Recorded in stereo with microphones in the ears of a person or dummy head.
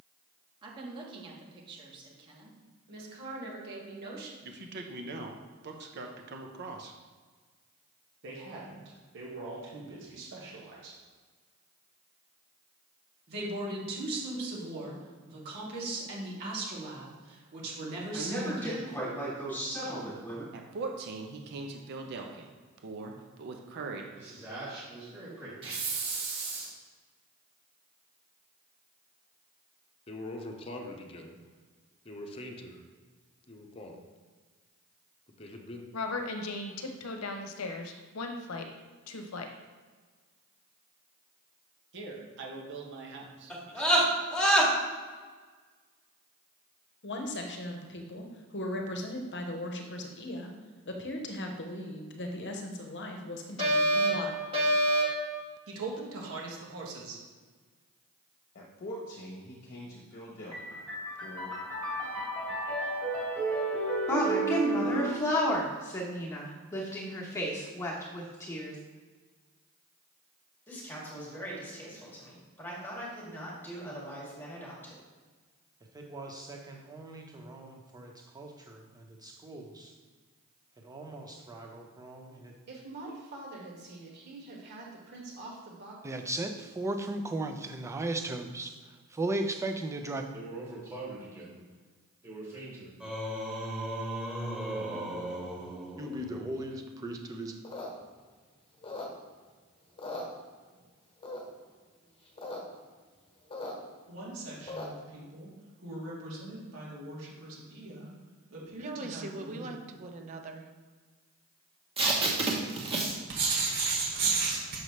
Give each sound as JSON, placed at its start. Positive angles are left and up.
{"t": 0.6, "sound": "a woman speaking", "side_deg": -30, "distance_m": 1.5}
{"t": 2.9, "sound": "a woman speaking", "side_deg": -55, "distance_m": 2.0}
{"t": 4.4, "sound": "a man speaking", "side_deg": -55, "distance_m": 0.9}
{"t": 8.2, "sound": "a man speaking", "side_deg": -65, "distance_m": 1.5}
{"t": 13.3, "sound": "a woman speaking", "side_deg": -55, "distance_m": 2.5}
{"t": 18.1, "sound": "a man speaking", "side_deg": 15, "distance_m": 3.0}
{"t": 20.5, "sound": "a man speaking", "side_deg": -60, "distance_m": 0.7}
{"t": 24.1, "sound": "a man speaking", "side_deg": -15, "distance_m": 2.5}
{"t": 25.6, "sound": "a hiss", "side_deg": -35, "distance_m": 2.0}
{"t": 30.1, "sound": "a man speaking", "side_deg": 30, "distance_m": 0.9}
{"t": 35.9, "sound": "a woman speaking", "side_deg": 80, "distance_m": 0.8}
{"t": 41.9, "sound": "a man speaking", "side_deg": -65, "distance_m": 1.7}
{"t": 43.5, "sound": "a scream", "side_deg": 5, "distance_m": 2.5}
{"t": 47.0, "sound": "a woman speaking", "side_deg": 55, "distance_m": 0.9}
{"t": 53.6, "sound": "a fire alarm", "side_deg": -30, "distance_m": 3.0}
{"t": 55.7, "sound": "a man speaking", "side_deg": -75, "distance_m": 1.7}
{"t": 58.5, "sound": "a man speaking", "side_deg": 50, "distance_m": 0.9}
{"t": 60.5, "sound": "a piano", "side_deg": 10, "distance_m": 2.5}
{"t": 64.1, "sound": "a woman speaking", "side_deg": 15, "distance_m": 1.0}
{"t": 70.7, "sound": "a man speaking", "side_deg": 10, "distance_m": 2.5}
{"t": 75.8, "sound": "a man speaking", "side_deg": -20, "distance_m": 1.0}
{"t": 82.7, "sound": "a woman speaking", "side_deg": -60, "distance_m": 1.8}
{"t": 86.0, "sound": "a man speaking", "side_deg": -15, "distance_m": 0.5}
{"t": 90.3, "sound": "a man speaking", "side_deg": -15, "distance_m": 3.0}
{"t": 93.0, "sound": "singing", "side_deg": -5, "distance_m": 1.2}
{"t": 96.0, "sound": "a man speaking", "side_deg": -20, "distance_m": 1.0}
{"t": 97.6, "sound": "a squeak", "side_deg": 30, "distance_m": 1.2}
{"t": 104.1, "sound": "a woman speaking", "side_deg": -75, "distance_m": 3.0}
{"t": 108.8, "sound": "a woman speaking", "side_deg": -40, "distance_m": 0.9}
{"t": 112.0, "sound": "tape being pulled", "side_deg": -30, "distance_m": 0.9}
{"t": 113.3, "sound": "writing", "side_deg": -55, "distance_m": 1.2}